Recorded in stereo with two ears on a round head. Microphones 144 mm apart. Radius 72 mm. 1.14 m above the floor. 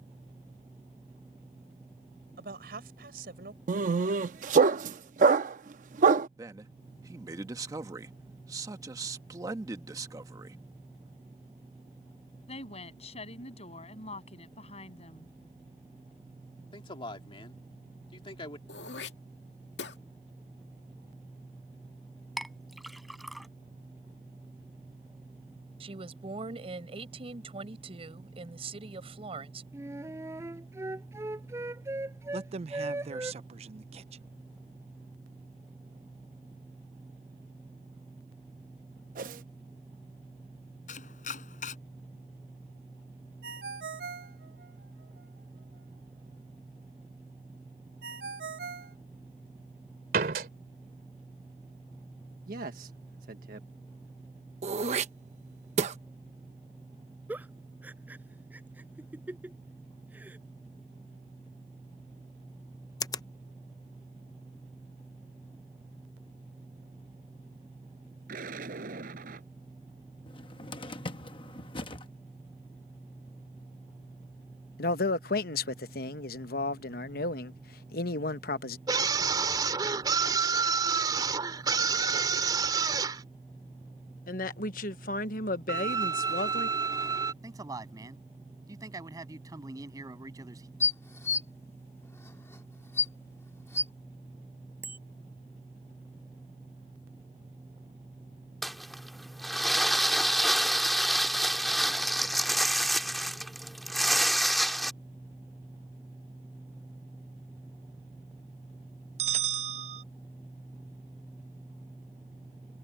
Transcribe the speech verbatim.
About half past seven o'clock. Then he made a discovery. Such a splendid discovery. They went, shutting the door and locking it behind them. Thing's alive, man. Do you think I would... She was born in eighteen twenty-two in the city of Florence. Let them have their suppers in the kitchen. Yes, said Tip. And although acquaintance with the thing is involved in our knowing any one proposition... And that we should find him a babe and swaddling... Thing's alive, man. Do you think I would have you tumbling in here over each other's...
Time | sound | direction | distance
2.4 | a woman speaking | 65° right (ahead or behind) | ?
3.7 | a dog barking | 50° right (ahead or behind) | ?
6.4 | a man speaking | 20° right (ahead or behind) | ?
12.5 | a woman speaking | 40° left (ahead or behind) | ?
16.7 | a man speaking | 35° left (ahead or behind) | ?
18.7 | throat clearing | 80° left | ?
22.4 | a clink | centre (ahead or behind) | ?
25.8 | a woman speaking | 35° right (ahead or behind) | ?
29.7 | a flute | 15° right (ahead or behind) | ?
32.3 | a man speaking | 40° right (ahead or behind) | ?
39.1 | a whoosh | 55° right (ahead or behind) | ?
40.9 | chopping | 55° left (ahead or behind) | ?
43.4 | a ringtone | 75° right (ahead or behind) | ?
50.1 | a door slam | 60° right (ahead or behind) | ?
52.5 | a man speaking | 60° right (ahead or behind) | ?
54.6 | throat clearing | 45° right (ahead or behind) | ?
57.3 | a giggle | 10° right (ahead or behind) | ?
63.0 | a finger snap | 25° left (ahead or behind) | ?
68.3 | an explosion | 60° right (ahead or behind) | ?
70.3 | a cupboard door | 35° left (ahead or behind) | ?
74.8 | a man speaking | 65° left (ahead or behind) | ?
78.9 | a scream | 25° right (ahead or behind) | ?
84.3 | a woman speaking | 60° left (ahead or behind) | ?
85.7 | a violin | 25° right (ahead or behind) | ?
87.4 | a man speaking | 25° right (ahead or behind) | ?
90.8 | dishes clattering | 15° left (ahead or behind) | ?
94.8 | a bicycle bell | 15° right (ahead or behind) | ?
98.6 | crumpling | centre (ahead or behind) | ?
109.2 | a bell | 40° right (ahead or behind) | ?